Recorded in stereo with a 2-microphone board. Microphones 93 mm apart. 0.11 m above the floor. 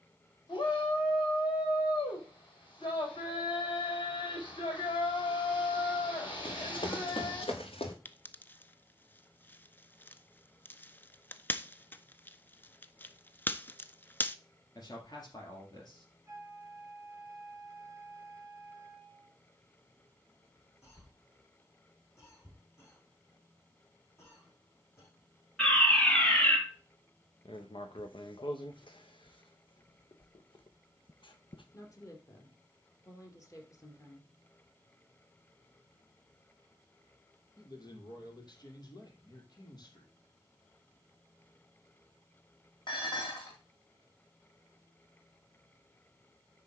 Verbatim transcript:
Woo! Selfish sugar! I shall pass by all this. There's marker opening and closing. Not to live though. Only to stay for some time. He lives in Royal Exchange Lane near King Street.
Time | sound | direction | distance
0.5 | a shout | 55° left (ahead or behind) | 6 m
6.5 | running footsteps | 60° left (ahead or behind) | 3 m
8.1 | a pop | 20° left (ahead or behind) | 0.7 m
14.8 | a man speaking | 50° left (ahead or behind) | 2.5 m
16.2 | a flute | 35° right (ahead or behind) | 2.0 m
20.8 | a cough | 30° left (ahead or behind) | 6 m
25.6 | a fire alarm | 10° left (ahead or behind) | 4.5 m
27.4 | writing | 60° left (ahead or behind) | 1.4 m
31.7 | a woman speaking | 35° left (ahead or behind) | 3 m
37.6 | a man speaking | 45° left (ahead or behind) | 3 m
42.9 | dishes clattering | 60° left (ahead or behind) | 4.5 m